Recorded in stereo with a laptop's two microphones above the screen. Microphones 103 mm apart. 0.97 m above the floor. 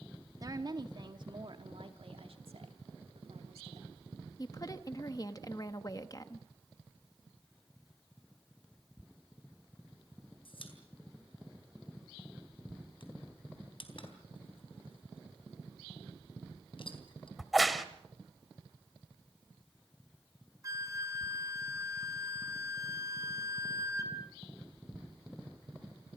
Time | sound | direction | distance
0.4 | a woman speaking | 35° right (ahead or behind) | 2 m
4.4 | a woman speaking | 35° left (ahead or behind) | 1.0 m
10.4 | a pop | 60° left (ahead or behind) | 3.5 m
17.4 | a crack | centre (ahead or behind) | 1.0 m
20.6 | a flute | 30° right (ahead or behind) | 3.5 m